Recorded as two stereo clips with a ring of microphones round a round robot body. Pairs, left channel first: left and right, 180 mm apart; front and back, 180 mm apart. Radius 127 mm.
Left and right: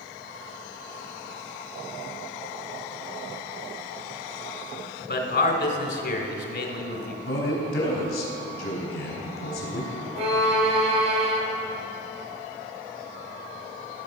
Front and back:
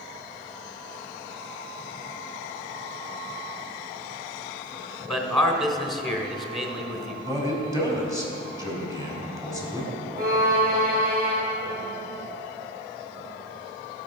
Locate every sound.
5.1 s a man speaking: 90° left, 2 m
7.2 s a man speaking: 110° left, 4 m
10.2 s a violin: 105° right, 3 m